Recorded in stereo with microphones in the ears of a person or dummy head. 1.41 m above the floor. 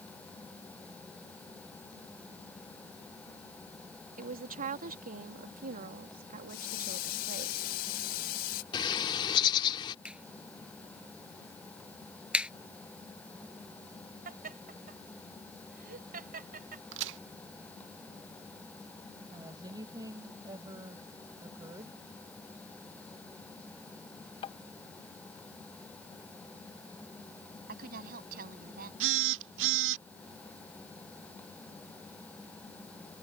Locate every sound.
4.2 s a woman speaking: 45° right (ahead or behind)
6.5 s a hiss: 50° left (ahead or behind)
8.7 s a bird: 25° left (ahead or behind)
10.1 s a clap: centre (ahead or behind)
14.2 s laughter: 50° right (ahead or behind)
16.9 s a crack: 70° right (ahead or behind)
19.3 s a woman speaking: 15° right (ahead or behind)
24.4 s tapping: 35° left (ahead or behind)
27.7 s a woman speaking: 50° right (ahead or behind)
29.0 s a phone buzzing: 70° right (ahead or behind)